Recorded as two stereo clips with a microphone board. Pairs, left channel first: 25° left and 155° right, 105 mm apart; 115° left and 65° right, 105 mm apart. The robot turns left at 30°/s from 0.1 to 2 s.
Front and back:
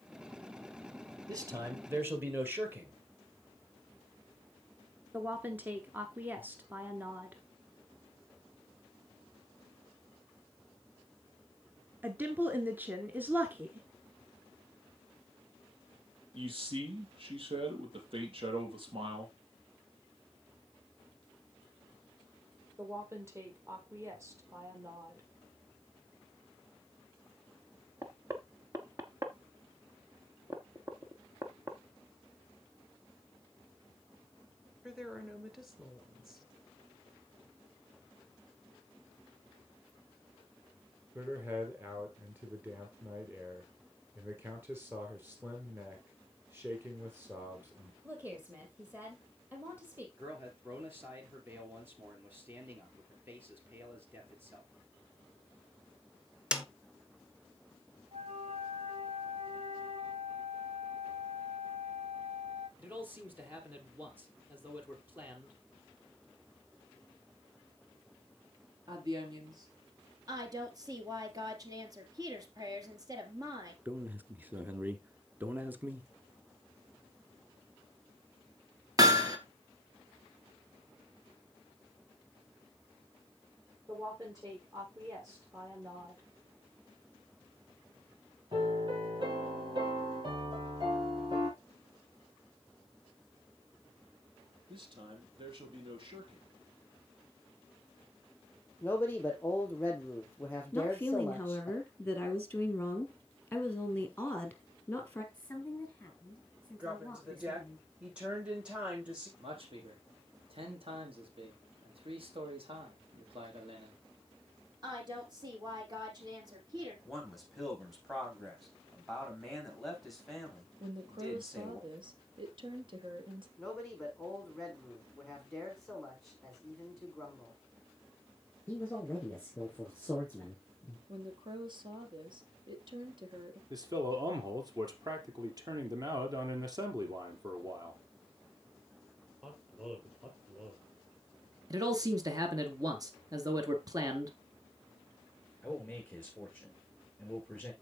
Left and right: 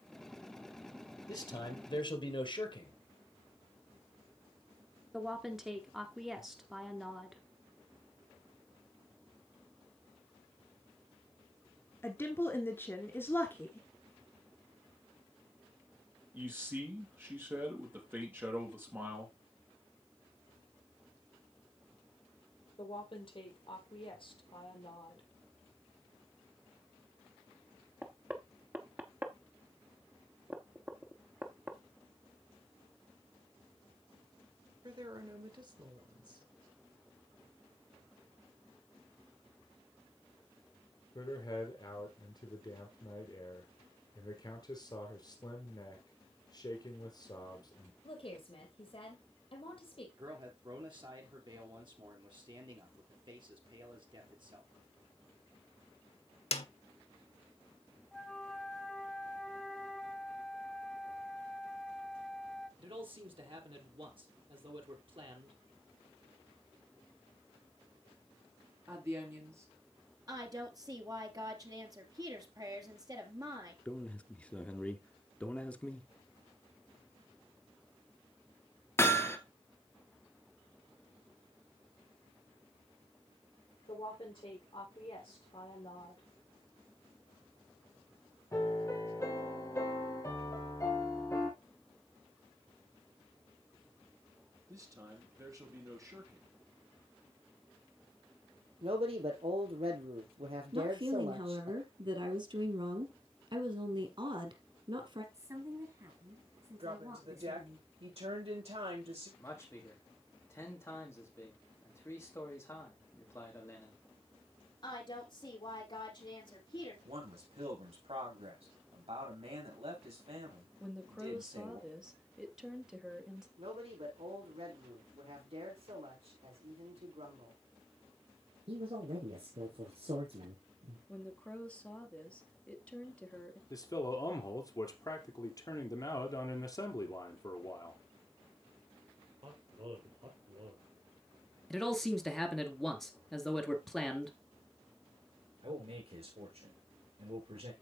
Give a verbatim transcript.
This time there shall be no shirking. The wapentake acquiesced by a nod. A dimple in the chin is lucky. You see, she said, with a faint shadow of a smile. The wapentake acquiesced by a nod. For there are no medicinal ones. Put her head out into the damp night air, and the Countess saw her slim neck shaking with sobs. And "Look here, Smith," he said. "I want to speak." The girl had thrown aside her veil once more and was standing up with her face as pale as death itself. It all seems to happen at once, as though it were planned. Add the onions. I don't see why God should answer Peter's prayers instead of mine. Don't ask me, Sir Henry. Don't ask me. The wapentake acquiesced by a nod. This time there shall be no shirking. Nobody but old Redruth would have dared so much. Not feeling, however, that I was doing wrong. I was only odd, not frightened. Something that happened since Drop I walked into the deck. He turned in time to see. Much bigger. Ten times as big. And three stories high, replied Elena. I don't see why God should answer Peter. One was Pilgrim's Progress, about a man that left his family. When the crow saw this, it turned to her and nobody but old Redruth would have dared so much as even to grumble. He was already a skillful swordsman. When the crow saw this, it turned to her. This fellow Umholtz was practically turning them out on an assembly line for a while. Hot blood, hot blood. And it all seems to happen at once, as though it were planned. I will make his fortune, and will present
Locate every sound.
1.3 s a man speaking: 160° left, 2.5 m; by 2.9 s 140° left, 2.5 m
5.1 s a woman speaking: 145° right, 1.3 m
12.0 s a woman speaking: 155° left, 1.2 m
16.3 s a man speaking: 135° right, 3.5 m
22.8 s a woman speaking: 140° left, 2.5 m
28.0 s knocking: 130° right, 1.2 m
34.8 s a woman speaking: 70° right, 1.9 m
41.1 s a man speaking: 140° left, 1.8 m
48.0 s a woman speaking: 130° left, 2.5 m
50.2 s a man speaking: 95° right, 3 m
56.5 s a snare drum: 120° left, 1.0 m
58.1 s a flute: 160° right, 1.4 m
62.8 s a man speaking: 90° right, 3 m
68.9 s a woman speaking: 125° right, 2.5 m
70.3 s a woman speaking: 115° right, 2.5 m
73.8 s a man speaking: 170° left, 1.1 m
79.0 s hammering: 170° left, 1.6 m
83.9 s a woman speaking: 150° left, 5 m
88.5 s a piano: 170° left, 4 m
94.7 s a man speaking: 125° right, 3.5 m
98.8 s a man speaking: 50° right, 4 m
100.7 s a woman speaking: 45° right, 2.5 m
105.3 s a woman speaking: 45° right, 1.9 m
106.8 s a woman speaking: 80° right, 6.5 m
109.4 s a man speaking: straight behind, 4 m
114.8 s a woman speaking: 155° left, 6 m
117.0 s a man speaking: 65° right, 5.5 m
120.8 s a woman speaking: 150° right, 1.8 m
123.6 s a man speaking: 60° right, 7 m
128.7 s a man speaking: 50° right, 4 m
131.1 s a woman speaking: 170° right, 2 m
133.7 s a man speaking: 160° left, 2.5 m
139.4 s a man speaking: 75° right, 2.5 m
141.7 s a man speaking: 160° right, 1.4 m
145.6 s a man speaking: 55° right, 7 m